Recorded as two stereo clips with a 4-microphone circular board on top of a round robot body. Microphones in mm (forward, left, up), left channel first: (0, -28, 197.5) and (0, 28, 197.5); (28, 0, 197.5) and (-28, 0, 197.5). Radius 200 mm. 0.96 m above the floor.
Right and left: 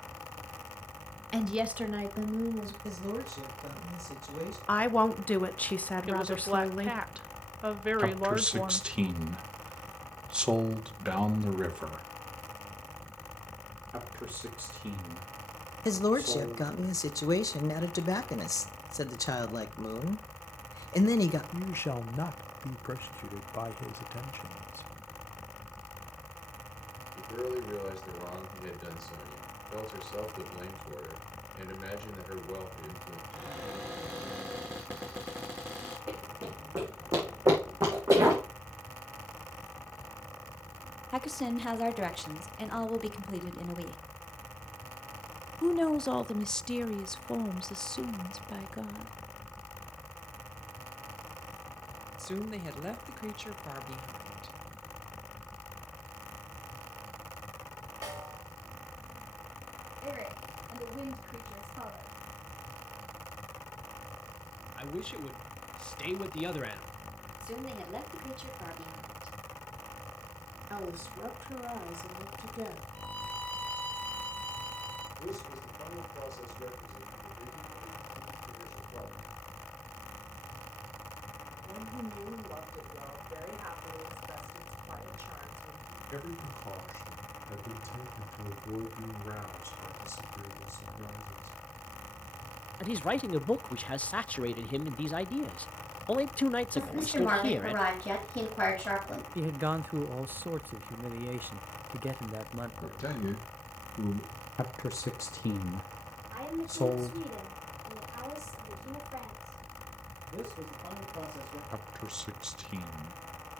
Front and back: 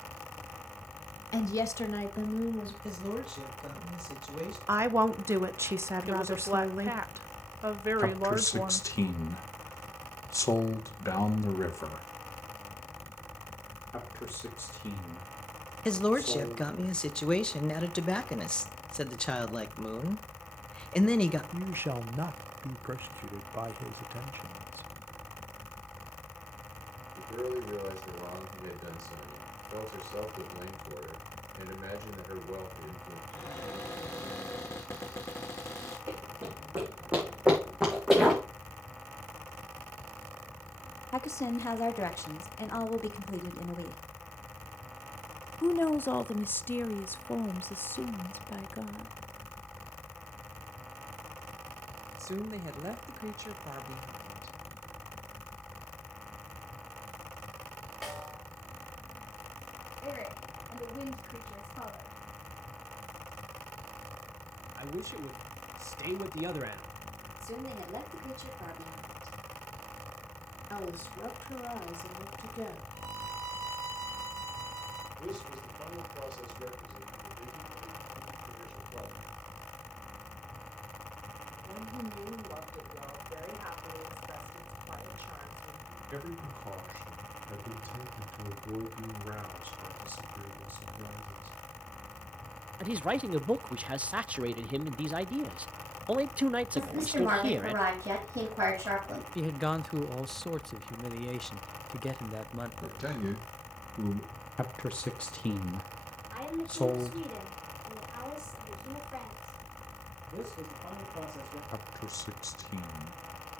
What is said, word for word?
And yesternight the moon was his lordship in the situation. I won't do it, she said it rather was a slowly. Black cat, a very Chapter large sixteen, one. Sold down the river. Chapter sixteen. His lordship Sold. got me a situation at a tobacconist's, said the childlike moon. And then he got... You shall not be persecuted by his attentions. He thoroughly realized the wrong he had done so. Felt herself to blame for it, and imagined that her wealth influenced. Hakkusin has our directions, and all will be completed in a week. Who knows all the mysterious forms assumed by God? Soon they had left the creature far behind. Eric and the wind creatures followed. I wish it would stay with the other animal. Soon they had left the creature far behind. Alice rubbed her eyes and looked again. This was the final process requisite for the vision of the spiritual flesh. One who knew and loved it well very happily expressed its quiet charms with every precaution had been taken to avoid being roused by disagreeable surprises. And he's writing a book which has saturated him in these ideas. Only two nights ago we stood here and... arrived yet? He inquired sharply. He had gone through all sorts of humiliation to get him that money. D'Artagnan, who... Chapter sixteen. I am the King of Sweden, in the palace of the King of France. This was the final process. Chapter sixteen.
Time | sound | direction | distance
1.3 | a woman speaking | straight ahead | 1.1 m
2.8 | a man speaking | 105° left | 5 m
4.7 | a woman speaking | 150° right | 0.9 m
6.1 | a woman speaking | 155° left | 0.9 m
8.0 | a man speaking | 20° left | 1.1 m
13.9 | a man speaking | 35° left | 2.5 m
15.8 | a man speaking | 75° right | 0.8 m
21.5 | a man speaking | 135° right | 0.5 m
27.1 | a man speaking | 170° right | 4 m
33.3 | a cupboard door | 35° left | 0.7 m
36.1 | running footsteps | 150° left | 2.5 m
41.1 | a woman speaking | straight ahead | 1.3 m
45.6 | a woman speaking | 15° right | 0.7 m
52.2 | a woman speaking | 175° right | 1.2 m
58.0 | a snare drum | 85° left | 2.5 m
60.0 | a woman speaking | 50° left | 1.9 m
64.8 | a man speaking | 165° right | 0.7 m
67.4 | a woman speaking | 160° left | 3 m
70.7 | a woman speaking | 45° left | 2.5 m
72.9 | a violin | 150° right | 2.5 m
75.2 | a man speaking | 110° right | 4 m
81.7 | a woman speaking | 130° left | 2.5 m
86.1 | a man speaking | 130° right | 3 m
92.8 | a man speaking | 135° right | 0.5 m
96.8 | a woman speaking | 150° right | 6.5 m
99.3 | a man speaking | 80° left | 0.6 m
102.8 | a man speaking | 90° right | 1.1 m
104.6 | a man speaking | 70° right | 0.7 m
106.3 | a woman speaking | 100° left | 4 m
110.3 | a man speaking | 140° left | 2 m
111.7 | a man speaking | 10° left | 0.6 m